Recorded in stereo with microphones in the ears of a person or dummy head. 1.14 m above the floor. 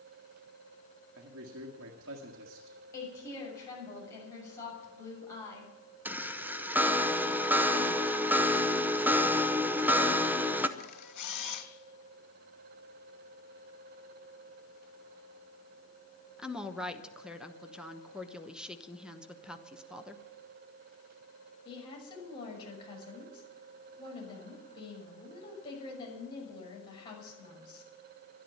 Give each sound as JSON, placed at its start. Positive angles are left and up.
{"t": 1.2, "sound": "a man speaking", "side_deg": -65, "distance_m": 1.6}
{"t": 2.9, "sound": "a woman speaking", "side_deg": 20, "distance_m": 7.5}
{"t": 6.0, "sound": "a chime", "side_deg": -5, "distance_m": 0.8}
{"t": 10.8, "sound": "a camera shutter", "side_deg": 50, "distance_m": 2.5}
{"t": 16.4, "sound": "a woman speaking", "side_deg": 0, "distance_m": 1.0}
{"t": 21.6, "sound": "a woman speaking", "side_deg": 30, "distance_m": 6.5}